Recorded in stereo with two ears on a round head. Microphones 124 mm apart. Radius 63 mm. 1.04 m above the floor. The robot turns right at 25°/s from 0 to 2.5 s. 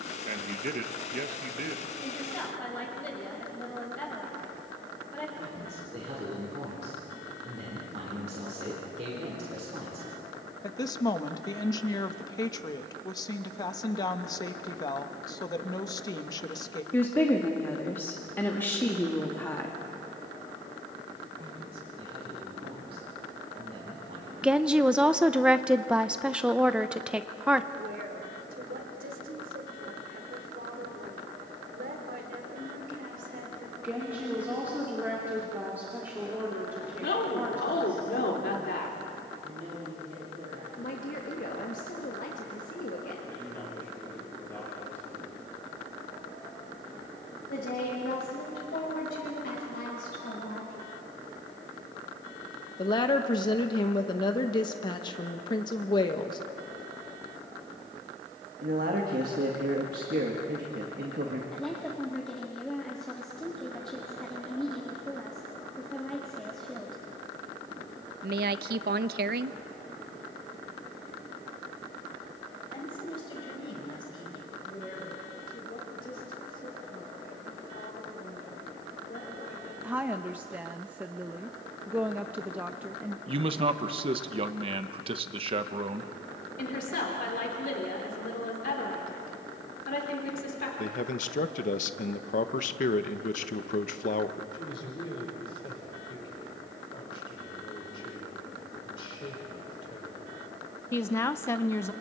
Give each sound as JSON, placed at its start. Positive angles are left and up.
{"t": 0.2, "sound": "a man speaking", "azimuth_deg": -120, "distance_m": 1.0}
{"t": 2.0, "sound": "a woman speaking", "side_deg": 25, "distance_m": 6.0}
{"t": 5.4, "sound": "a man speaking", "side_deg": -45, "distance_m": 4.0}
{"t": 10.6, "sound": "a woman speaking", "side_deg": 30, "distance_m": 1.0}
{"t": 16.9, "sound": "a woman speaking", "side_deg": 15, "distance_m": 1.6}
{"t": 21.4, "sound": "a man speaking", "side_deg": -45, "distance_m": 6.5}
{"t": 24.4, "sound": "a woman speaking", "side_deg": -5, "distance_m": 0.5}
{"t": 27.8, "sound": "a woman speaking", "side_deg": -75, "distance_m": 3.0}
{"t": 32.5, "sound": "a woman speaking", "side_deg": -70, "distance_m": 4.5}
{"t": 33.8, "sound": "a woman speaking", "side_deg": -15, "distance_m": 3.0}
{"t": 37.0, "sound": "a woman speaking", "side_deg": 70, "distance_m": 3.5}
{"t": 39.4, "sound": "a woman speaking", "side_deg": -50, "distance_m": 5.0}
{"t": 40.8, "sound": "a woman speaking", "side_deg": 65, "distance_m": 1.7}
{"t": 43.3, "sound": "a man speaking", "side_deg": 15, "distance_m": 8.5}
{"t": 47.5, "sound": "a woman speaking", "side_deg": 75, "distance_m": 6.0}
{"t": 52.8, "sound": "a woman speaking", "side_deg": 30, "distance_m": 1.0}
{"t": 58.6, "sound": "a man speaking", "side_deg": -70, "distance_m": 1.8}
{"t": 61.5, "sound": "a woman speaking", "side_deg": 5, "distance_m": 1.9}
{"t": 68.2, "sound": "a woman speaking", "side_deg": -75, "distance_m": 0.6}
{"t": 72.7, "sound": "a woman speaking", "side_deg": 35, "distance_m": 4.5}
{"t": 74.6, "sound": "a woman speaking", "side_deg": 75, "distance_m": 6.5}
{"t": 79.8, "sound": "a woman speaking", "side_deg": -10, "distance_m": 0.5}
{"t": 83.3, "sound": "a man speaking", "side_deg": -40, "distance_m": 0.9}
{"t": 86.6, "sound": "a woman speaking", "side_deg": 70, "distance_m": 3.5}
{"t": 90.8, "sound": "a man speaking", "side_deg": 60, "distance_m": 0.8}
{"t": 94.5, "sound": "a man speaking", "side_deg": 40, "distance_m": 4.5}
{"t": 100.9, "sound": "a woman speaking", "side_deg": 20, "distance_m": 0.6}